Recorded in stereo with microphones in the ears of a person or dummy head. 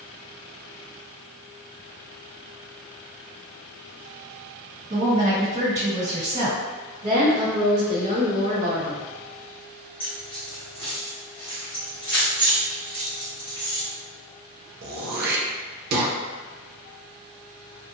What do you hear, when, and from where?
4.9 s a woman speaking: 45° right (ahead or behind), 1.7 m
7.0 s a woman speaking: 45° right (ahead or behind), 0.9 m
10.0 s keys jangling: 20° left (ahead or behind), 1.2 m
14.8 s throat clearing: 55° right (ahead or behind), 0.6 m